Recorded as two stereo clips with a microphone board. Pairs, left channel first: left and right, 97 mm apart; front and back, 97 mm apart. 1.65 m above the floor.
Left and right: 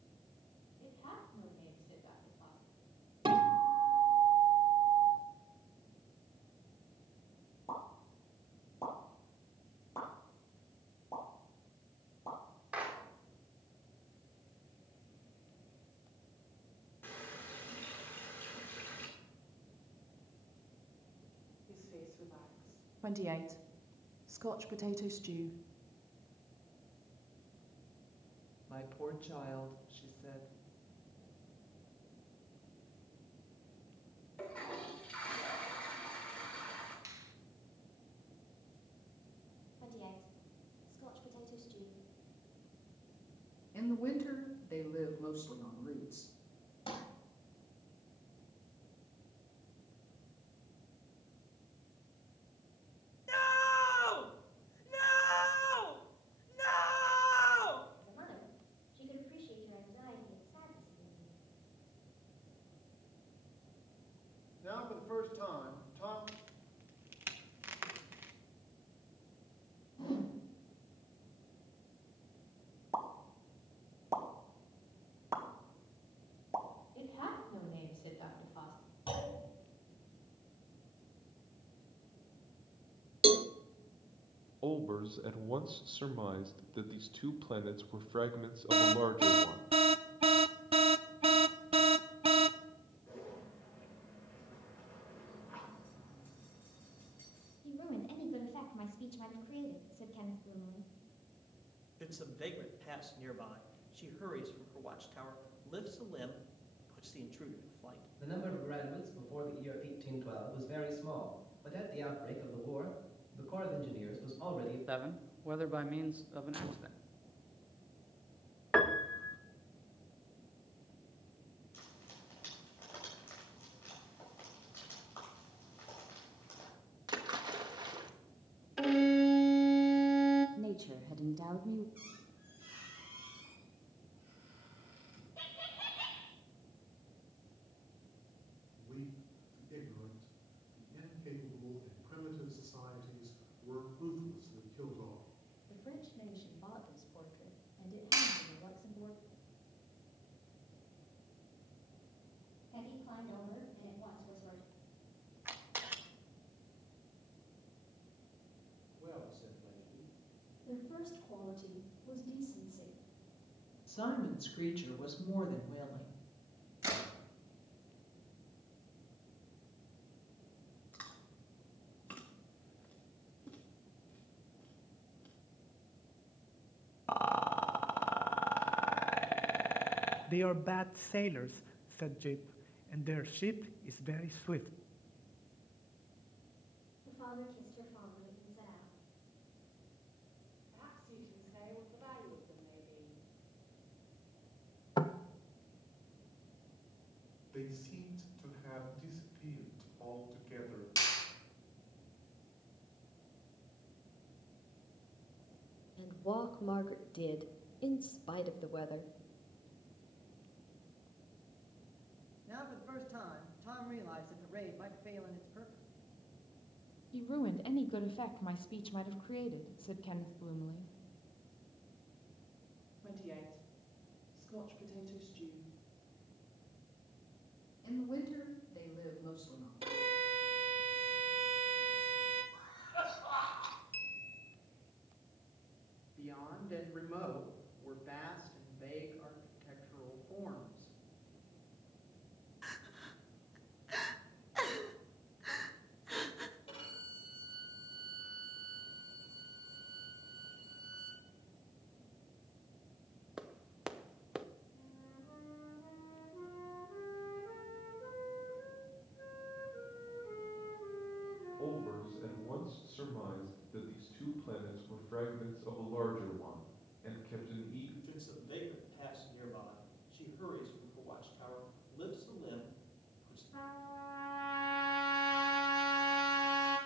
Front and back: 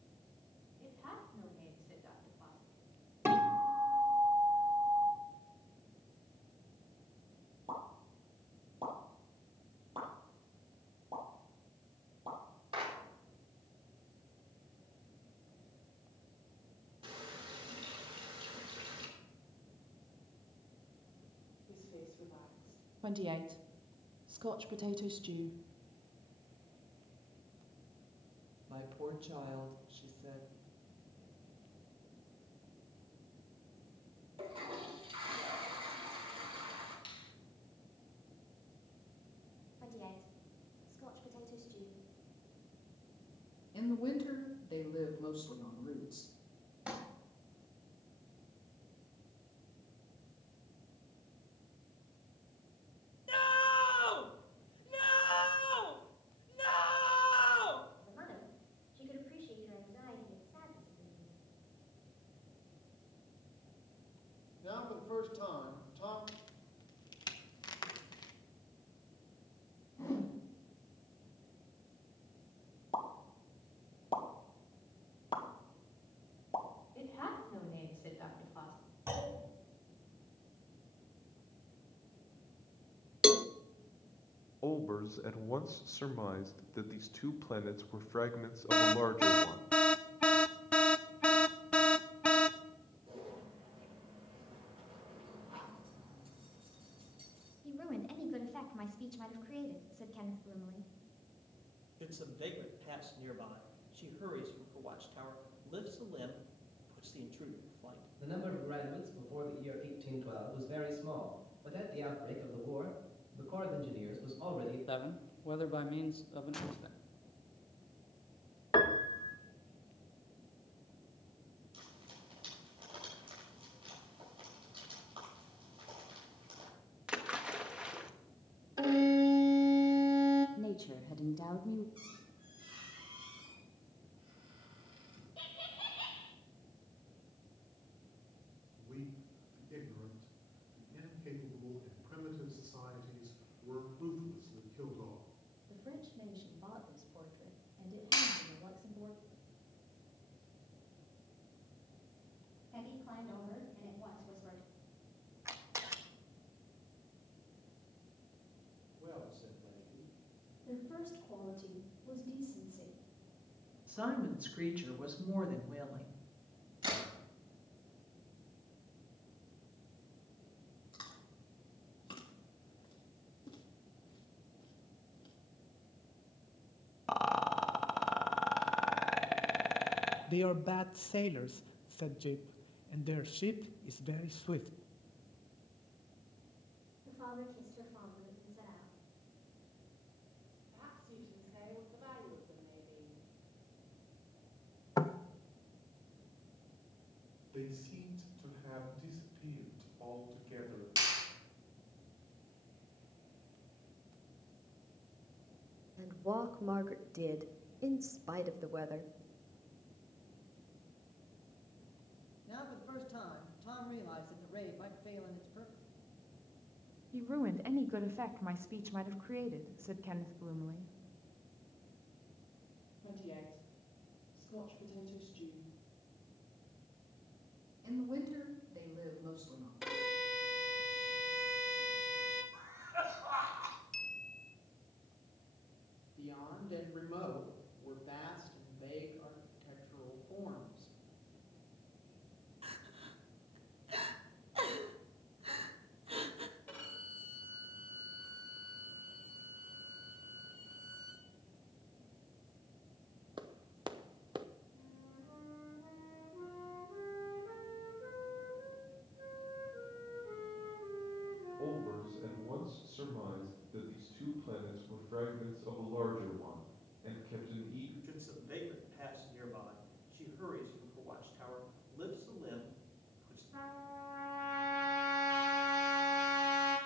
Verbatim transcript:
twenty-eight. Scotch potato stew. My poor child, she said. twenty-eight. Scotch potato stew. In the winter, they live mostly on roots. Now for the first time, Tom... It hath no name, said Doctor Foster. Olbers at once surmised that these two planets were fragments of a larger one. My speech might have created, said Kenneth gloomily. Should some vagrant pass nearby, she hurries from her watchtower, lifts a limb, puts the intruder to flight. The number of graduates before the year eighteen twelve was very small, but at the outbreak of the war, the Corps of Engineers was already seven, whether by means of an accident. Nature had endowed me with... We, the ignorant, the incapable and primitive societies were ruthlessly killed off. The French nation bought this portrait, and it hangs in the Luxembourg. Peggy climbed over and at once whispered, "Well," said Blakey. Their first quality was decency. Simon Screecher was more than willing. They are bad sailors, said Jip, and their ship is very swift. The father kissed her fondly and set out. Perhaps you can say what the value of them may be. They seemed to have disappeared altogether. And walk Margaret did, in spite of the weather. Now, for the first time, Tom realized that the raid might fail in its purpose. You ruined any good effect my speech might have created, said Kenneth gloomily. twenty-eight. Scotch potato stew. In the winter, they live mostly on. Beyond and remote were vast and vague architectural forms. Olbers at once surmised that these two planets were fragments of a larger one, and kept an eagle. Should some vagrant pass nearby, she hurries from her watchtower, lifts a limb, puts...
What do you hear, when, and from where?
0.8 s a woman speaking: 100° left, 5.5 m
3.2 s a guitar: 120° right, 2.5 m
7.7 s a pop: 150° left, 6.5 m
12.7 s a clap: 165° right, 3.5 m
17.0 s a running tap: 155° left, 3 m
21.7 s a woman speaking: 20° left, 3.5 m
23.0 s a woman speaking: 150° right, 0.8 m
28.7 s a woman speaking: 165° left, 2 m
34.4 s a toilet flushing: 165° left, 3 m
37.0 s a finger snap: 35° right, 1.3 m
39.8 s a woman speaking: 60° left, 3.5 m
43.7 s a woman speaking: 25° left, 1.9 m
46.9 s crumpling: 100° left, 4 m
53.3 s a scream: 30° left, 1.2 m
58.0 s a woman speaking: 70° left, 6 m
64.6 s a man speaking: 20° left, 3.5 m
66.3 s a crack: 30° right, 1.1 m
70.0 s a whoosh: 60° left, 3.5 m
72.9 s a pop: 30° right, 1.7 m
77.0 s a woman speaking: 70° left, 5.5 m
79.1 s a clunk: 115° left, 6.5 m
83.2 s a cowbell: 100° right, 0.7 m
84.6 s a man speaking: 60° right, 0.9 m
88.7 s an alarm: 80° right, 0.5 m
93.1 s a zipper: 160° left, 8 m
97.6 s a woman speaking: 85° left, 2.5 m
102.0 s a man speaking: straight behind, 2 m
108.2 s a man speaking: 170° left, 8 m
114.9 s a man speaking: 15° right, 1.2 m
116.5 s a gunshot: 85° right, 0.8 m
118.7 s a piano: 10° left, 1.1 m
121.7 s frying: 155° left, 6.5 m
127.1 s a splash: 105° right, 1.2 m
128.8 s a violin: straight behind, 1.4 m
130.6 s a woman speaking: 45° right, 1.5 m
131.9 s a squeak: 160° right, 6.5 m
135.4 s laughter: 25° left, 1.0 m
138.8 s a man speaking: 140° right, 4.5 m
145.7 s a woman speaking: 135° left, 2.5 m
148.1 s a clap: 40° right, 2.5 m
152.7 s a woman speaking: 80° left, 4.5 m
155.4 s a camera shutter: 145° right, 1.1 m
159.0 s a man speaking: 145° right, 7.5 m
160.7 s a woman speaking: 70° left, 4.5 m
163.9 s a woman speaking: 105° left, 3 m
166.8 s a crack: 150° right, 7.5 m
170.9 s chewing: 20° left, 1.6 m
177.1 s a rattle: 85° left, 1.0 m
180.3 s a man speaking: 20° left, 0.6 m
187.1 s a woman speaking: 130° left, 6.5 m
190.7 s a woman speaking: 150° right, 7 m
195.0 s knocking: 50° left, 0.6 m
197.5 s a man speaking: 175° left, 6.5 m
201.0 s a clap: 135° left, 3 m
206.0 s a woman speaking: 120° left, 0.9 m
212.5 s a man speaking: 25° right, 2 m
217.1 s a woman speaking: 115° left, 0.9 m
223.0 s a woman speaking: 5° right, 4.5 m
227.8 s a woman speaking: 135° left, 2.5 m
229.8 s a violin: 95° right, 1.8 m
232.5 s a cough: 115° left, 3.5 m
233.9 s a clink: 70° left, 0.6 m
236.2 s a woman speaking: 15° left, 4 m
242.6 s crying: straight behind, 0.9 m
246.7 s a violin: 70° left, 7.5 m
253.4 s a clap: 170° right, 0.7 m
254.7 s a flute: 145° left, 6.5 m
261.6 s a man speaking: 155° left, 3 m
268.0 s a man speaking: 115° left, 4.5 m
273.5 s a trumpet: 130° left, 5.5 m